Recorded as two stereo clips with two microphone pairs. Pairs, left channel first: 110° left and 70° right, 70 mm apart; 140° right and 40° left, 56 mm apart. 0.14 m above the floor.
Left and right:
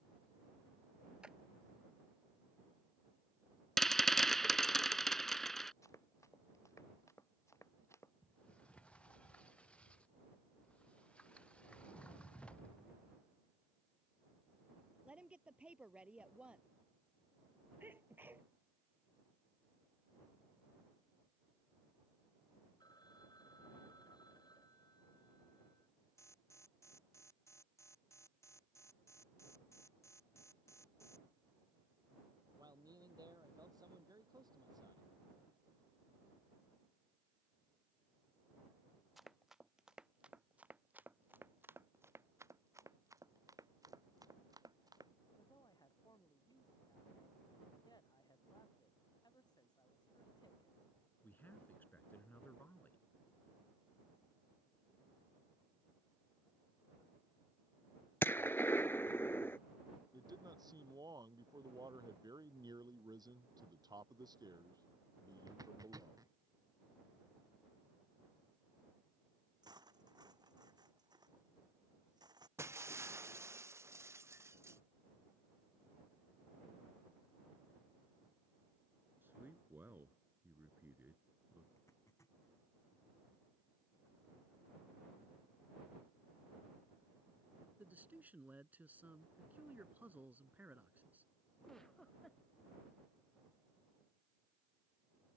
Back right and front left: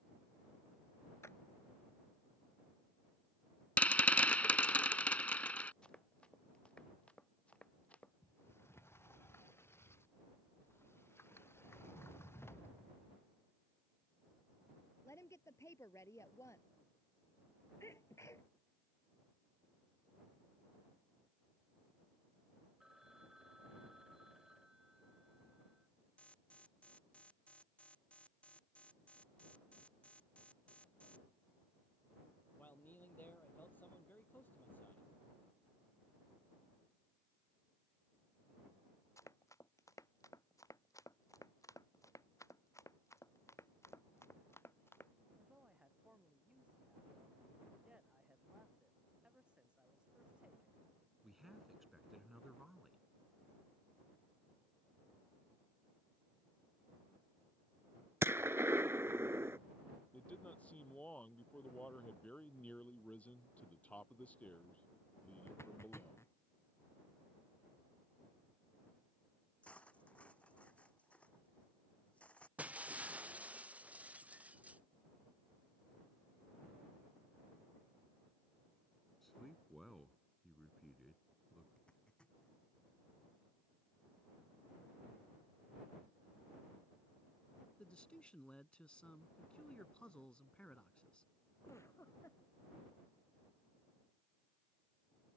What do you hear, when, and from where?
1.2 s a clap: 145° right
3.8 s a rattle: 175° right
5.8 s running footsteps: 150° left; by 8.1 s 155° left
8.2 s a sliding door: straight behind
15.1 s a woman speaking: 145° right
17.8 s a sneeze: 130° right
22.8 s a phone ringing: 125° left
26.2 s an alarm: 155° left
32.6 s a man speaking: 85° right
39.2 s running footsteps: 160° right; by 45.1 s 95° right
45.4 s a man speaking: 110° left
51.2 s a man speaking: 120° left
58.2 s a gunshot: 60° left
60.1 s a man speaking: 75° right
65.5 s a zipper: 100° right
69.6 s cutlery clinking: 70° right
72.6 s breaking glass: 20° right
79.2 s a man speaking: 55° right
81.8 s a zipper: 150° left
87.8 s a man speaking: 95° right
91.6 s a giggle: 170° right